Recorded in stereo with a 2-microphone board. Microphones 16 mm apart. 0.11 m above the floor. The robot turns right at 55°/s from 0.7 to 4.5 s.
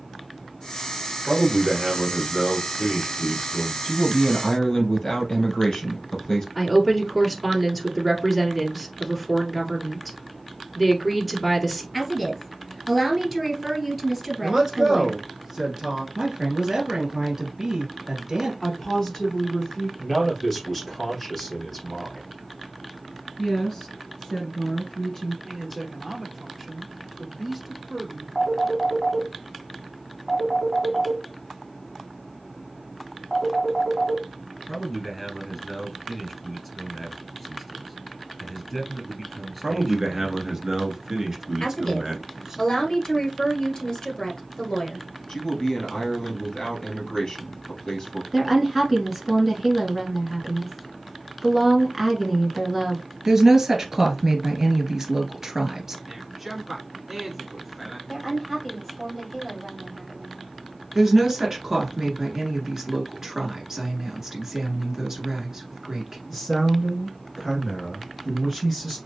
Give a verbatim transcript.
Probably the Hamlin has now finished these, so. She will be in Ireland without emigration, a place. I opened correspondence with the representatives of a foreign government. They agreed to buy this. As it is, allow me to refer you to Mister Brett. Let's go, said Tom. My friend was ever inclined to be a Dan. I positively refute. None of this was conscious in his mind. Yes, said Garth, reaching in its economic function, the beast of burden. Probably the Hamlin has now finished with its known natural systems. It has definitely become. Probably the Hamlin has now finished with its known natural systems. Allow me to refer you to Mister Brett, the lawyer. She will be in Ireland without emigration, a place for. Their unhappiness formed a halo around their happiness. The long agony of their love. There's no such cloth made by any of these local tribes. Now, jump up. There's a good fella. Their unhappiness formed a halo around their happiness. There's no such cloth made by any of these local tribes, I announced, examining those rags with great care. The sounding chimera in which he sus-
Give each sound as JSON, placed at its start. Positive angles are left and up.
{"t": 1.3, "sound": "a man speaking", "azimuth_deg": -125, "distance_m": 1.9}
{"t": 3.8, "sound": "a man speaking", "azimuth_deg": 15, "distance_m": 3.0}
{"t": 6.5, "sound": "a woman speaking", "side_deg": -5, "distance_m": 1.6}
{"t": 11.9, "sound": "a woman speaking", "side_deg": 0, "distance_m": 1.9}
{"t": 14.4, "sound": "a man speaking", "side_deg": -25, "distance_m": 1.3}
{"t": 16.1, "sound": "a man speaking", "side_deg": -35, "distance_m": 1.5}
{"t": 18.6, "sound": "a woman speaking", "side_deg": 25, "distance_m": 2.5}
{"t": 20.0, "sound": "a man speaking", "side_deg": 5, "distance_m": 2.5}
{"t": 23.4, "sound": "a woman speaking", "side_deg": 40, "distance_m": 2.5}
{"t": 25.4, "sound": "a man speaking", "side_deg": 10, "distance_m": 2.0}
{"t": 28.4, "sound": "a phone ringing", "side_deg": 5, "distance_m": 2.5}
{"t": 34.7, "sound": "a man speaking", "side_deg": 5, "distance_m": 1.9}
{"t": 39.6, "sound": "a man speaking", "side_deg": -30, "distance_m": 1.3}
{"t": 41.6, "sound": "a woman speaking", "side_deg": 45, "distance_m": 1.8}
{"t": 45.3, "sound": "a man speaking", "side_deg": 45, "distance_m": 2.5}
{"t": 48.3, "sound": "a woman speaking", "side_deg": -5, "distance_m": 1.6}
{"t": 53.2, "sound": "a woman speaking", "side_deg": -30, "distance_m": 1.5}
{"t": 56.1, "sound": "a man speaking", "side_deg": -10, "distance_m": 1.2}
{"t": 58.1, "sound": "a woman speaking", "side_deg": 10, "distance_m": 3.0}
{"t": 61.0, "sound": "a woman speaking", "side_deg": -25, "distance_m": 1.7}
{"t": 66.3, "sound": "a man speaking", "side_deg": 0, "distance_m": 1.4}